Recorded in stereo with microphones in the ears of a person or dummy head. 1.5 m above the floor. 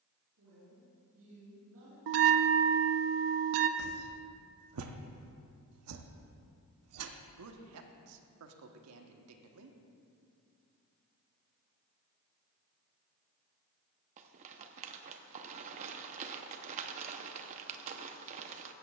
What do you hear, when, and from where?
0.4 s a man speaking: 80° right, 4.5 m
2.1 s a bell: 75° right (ahead or behind), 0.6 m
3.8 s a whoosh: 70° right (ahead or behind), 0.8 m
7.4 s a man speaking: 70° right (ahead or behind), 1.1 m
14.2 s a rattle: 45° right (ahead or behind), 0.7 m